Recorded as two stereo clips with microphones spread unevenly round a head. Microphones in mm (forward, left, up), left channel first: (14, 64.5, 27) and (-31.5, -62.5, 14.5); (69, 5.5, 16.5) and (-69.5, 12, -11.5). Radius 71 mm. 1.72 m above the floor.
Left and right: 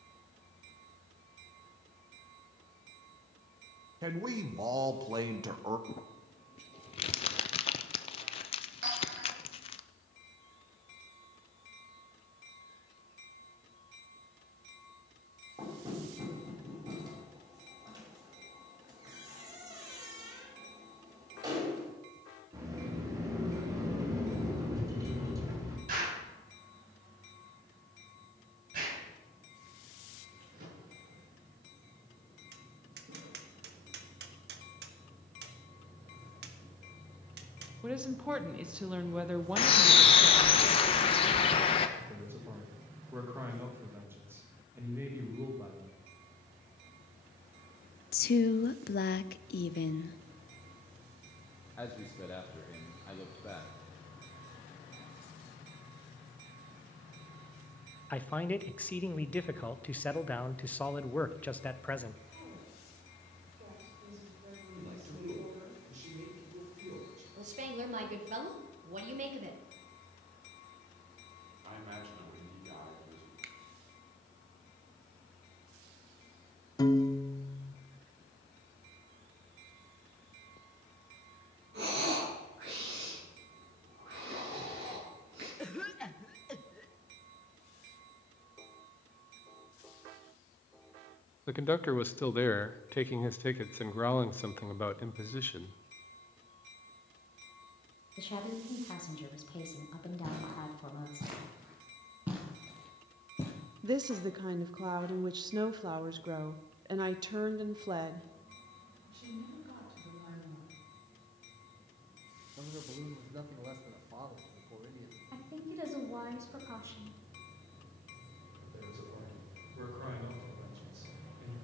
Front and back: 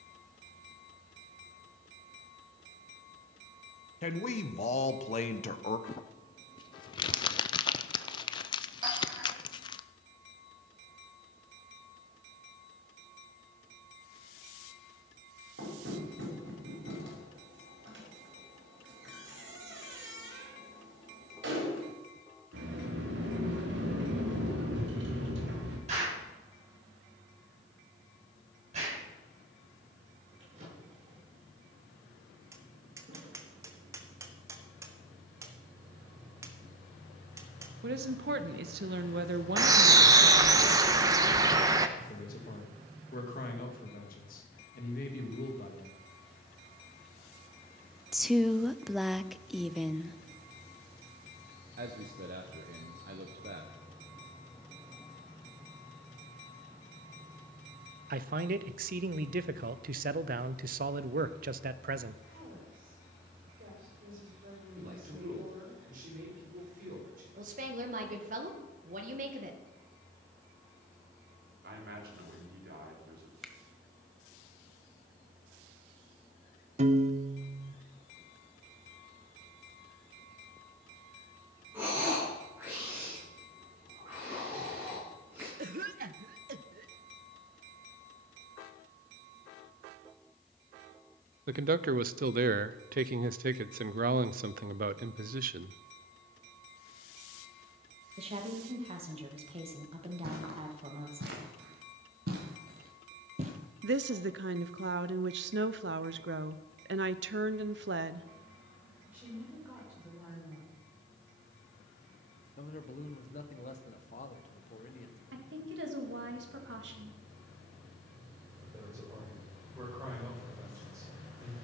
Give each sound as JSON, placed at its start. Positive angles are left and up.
{"t": 4.0, "sound": "a man speaking", "azimuth_deg": -45, "distance_m": 1.1}
{"t": 5.9, "sound": "crumpling", "azimuth_deg": 35, "distance_m": 0.6}
{"t": 8.8, "sound": "a clink", "azimuth_deg": -120, "distance_m": 8.5}
{"t": 15.6, "sound": "knocking", "azimuth_deg": -175, "distance_m": 6.0}
{"t": 22.5, "sound": "a sliding door", "azimuth_deg": -175, "distance_m": 3.0}
{"t": 25.9, "sound": "an explosion", "azimuth_deg": -135, "distance_m": 10.0}
{"t": 30.4, "sound": "a drawer", "azimuth_deg": -135, "distance_m": 9.0}
{"t": 32.5, "sound": "tapping", "azimuth_deg": -110, "distance_m": 1.4}
{"t": 37.8, "sound": "a woman speaking", "azimuth_deg": 165, "distance_m": 1.2}
{"t": 39.6, "sound": "a bird", "azimuth_deg": 105, "distance_m": 1.1}
{"t": 42.0, "sound": "a man speaking", "azimuth_deg": -35, "distance_m": 2.5}
{"t": 48.1, "sound": "a woman speaking", "azimuth_deg": 85, "distance_m": 0.6}
{"t": 51.8, "sound": "a man speaking", "azimuth_deg": 150, "distance_m": 1.2}
{"t": 58.1, "sound": "a man speaking", "azimuth_deg": 150, "distance_m": 0.7}
{"t": 62.3, "sound": "a woman speaking", "azimuth_deg": -150, "distance_m": 7.5}
{"t": 64.8, "sound": "a man speaking", "azimuth_deg": -145, "distance_m": 7.5}
{"t": 67.4, "sound": "a woman speaking", "azimuth_deg": -145, "distance_m": 2.0}
{"t": 71.6, "sound": "a man speaking", "azimuth_deg": -160, "distance_m": 4.5}
{"t": 73.4, "sound": "a finger snap", "azimuth_deg": -90, "distance_m": 1.0}
{"t": 76.8, "sound": "a piano", "azimuth_deg": 135, "distance_m": 0.9}
{"t": 81.7, "sound": "breathing", "azimuth_deg": -105, "distance_m": 10.0}
{"t": 85.6, "sound": "a cough", "azimuth_deg": 150, "distance_m": 0.9}
{"t": 91.5, "sound": "a man speaking", "azimuth_deg": 145, "distance_m": 0.6}
{"t": 98.2, "sound": "a woman speaking", "azimuth_deg": 125, "distance_m": 2.5}
{"t": 100.2, "sound": "footsteps", "azimuth_deg": -160, "distance_m": 4.5}
{"t": 103.8, "sound": "a woman speaking", "azimuth_deg": -170, "distance_m": 0.6}
{"t": 109.0, "sound": "a woman speaking", "azimuth_deg": -105, "distance_m": 7.5}
{"t": 112.6, "sound": "a man speaking", "azimuth_deg": -45, "distance_m": 1.4}
{"t": 115.3, "sound": "a woman speaking", "azimuth_deg": 180, "distance_m": 2.5}
{"t": 118.6, "sound": "a man speaking", "azimuth_deg": -110, "distance_m": 7.0}